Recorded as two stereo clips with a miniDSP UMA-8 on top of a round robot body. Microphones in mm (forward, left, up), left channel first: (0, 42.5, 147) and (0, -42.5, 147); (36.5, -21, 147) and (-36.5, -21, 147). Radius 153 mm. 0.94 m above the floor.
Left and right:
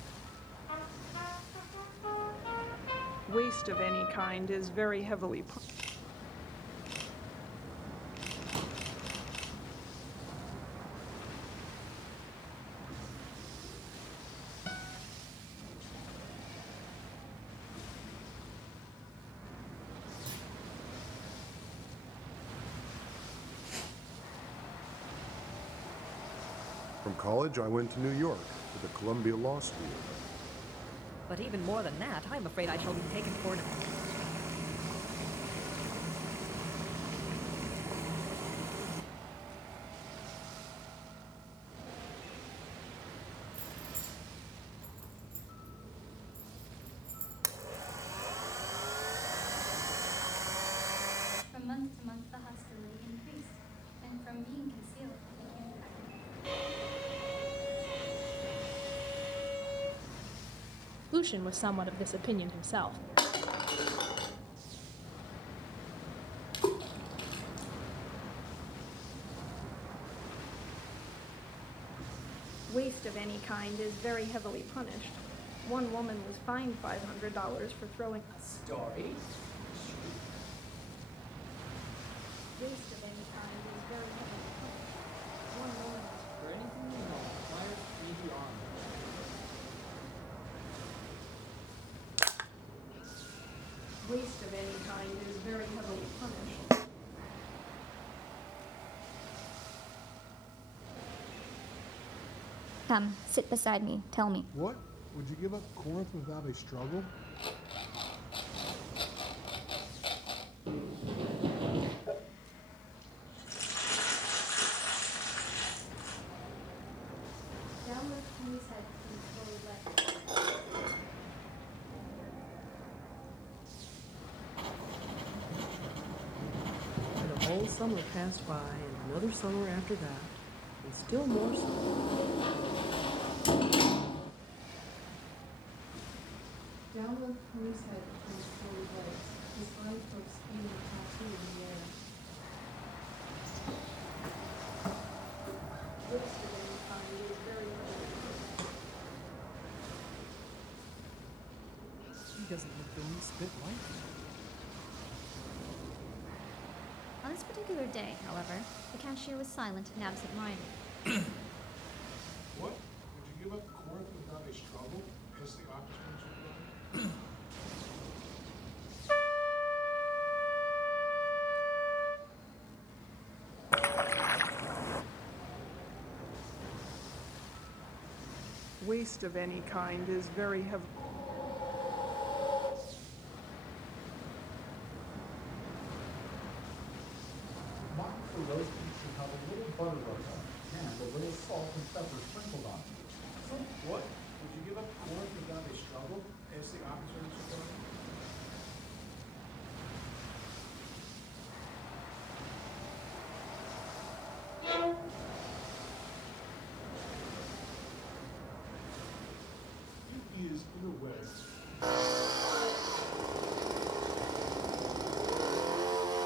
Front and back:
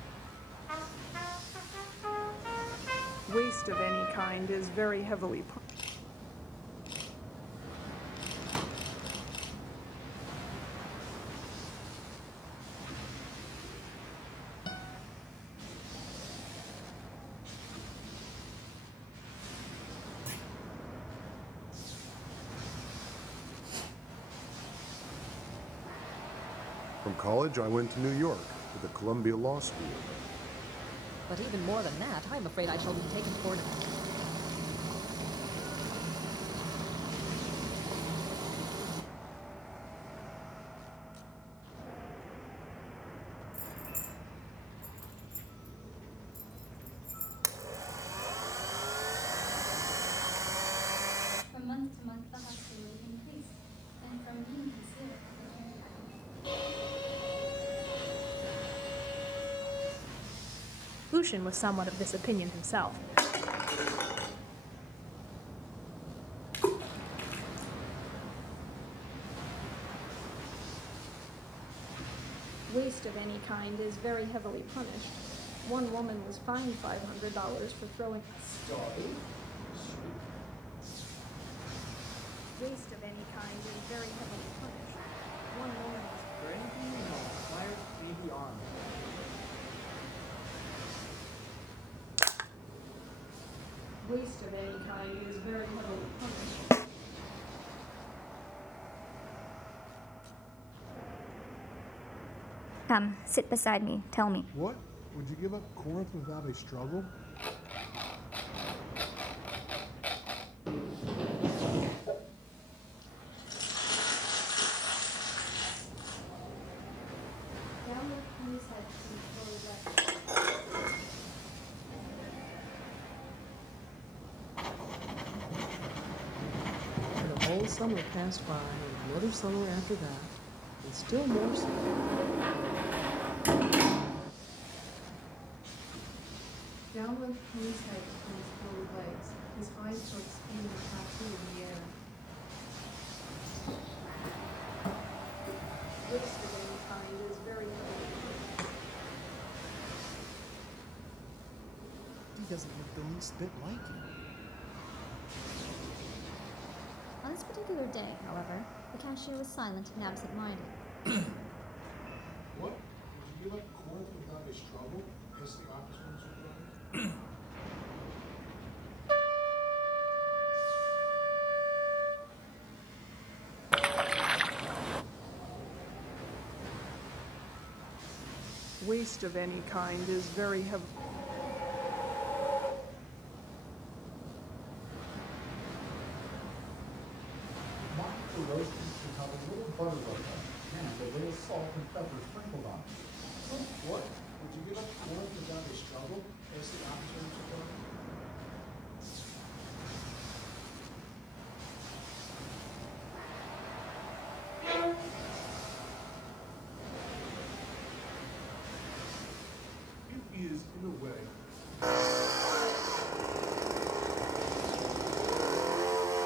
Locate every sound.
0.7 s a trumpet: 90° left, 4.5 m
3.3 s a woman speaking: 20° left, 0.7 m
5.7 s a camera shutter: 10° left, 2.5 m
8.5 s a pop: 100° right, 0.6 m
14.7 s a guitar: 20° left, 1.3 m
20.3 s a clunk: 120° right, 3.5 m
23.6 s a whoosh: 175° right, 4 m
27.1 s a man speaking: 140° right, 0.8 m
31.3 s a man speaking: 160° right, 0.9 m
32.6 s boiling: 150° right, 1.7 m
43.5 s keys jangling: 90° right, 3.5 m
47.4 s a blender: 140° right, 1.0 m
51.5 s a woman speaking: 5° left, 7.5 m
56.4 s a violin: 10° right, 4 m
61.1 s a woman speaking: 125° right, 0.6 m
63.2 s breaking glass: 60° left, 1.9 m
66.5 s a splash: 65° left, 3 m
72.7 s a woman speaking: 165° left, 1.7 m
78.3 s a man speaking: 5° left, 6 m
82.5 s a woman speaking: 60° right, 1.7 m
86.4 s a man speaking: 50° right, 3 m
92.2 s crushing: 140° right, 0.9 m
94.0 s a woman speaking: 175° right, 7 m
96.7 s a snare drum: 45° right, 0.6 m
102.9 s a woman speaking: 55° right, 0.6 m
104.5 s a man speaking: 40° left, 0.6 m
107.4 s an alarm clock: 70° left, 1.4 m
110.7 s running footsteps: 90° right, 2.5 m; by 112.0 s 130° right, 1.9 m
112.1 s crumpling: 30° left, 5 m
117.8 s a woman speaking: 20° right, 3.5 m
119.9 s dishes clattering: 125° right, 1.9 m
124.6 s writing: 80° right, 2 m
127.2 s a woman speaking: 155° right, 1.6 m
131.3 s a sliding door: 110° left, 1.2 m
136.9 s a woman speaking: 60° right, 5 m
143.4 s a bird: 10° left, 6 m
146.0 s a woman speaking: 45° right, 3 m
148.6 s chopping: 75° right, 4.5 m
152.4 s a man speaking: 150° right, 1.1 m
157.2 s a woman speaking: 5° left, 1.2 m
161.1 s throat clearing: straight behind, 1.6 m
162.5 s a man speaking: 5° left, 7.5 m
166.9 s throat clearing: 60° left, 1.0 m
169.1 s a trumpet: 165° left, 1.0 m
173.7 s a splash: 105° left, 0.7 m
178.8 s a woman speaking: 145° right, 0.8 m
181.0 s a whoosh: 65° left, 3.5 m
187.9 s a man speaking: 140° left, 4.5 m
193.8 s a man speaking: 20° right, 5 m
204.6 s a violin: 125° left, 5.5 m
210.1 s a man speaking: 120° left, 3 m
211.8 s a drill: 135° right, 2 m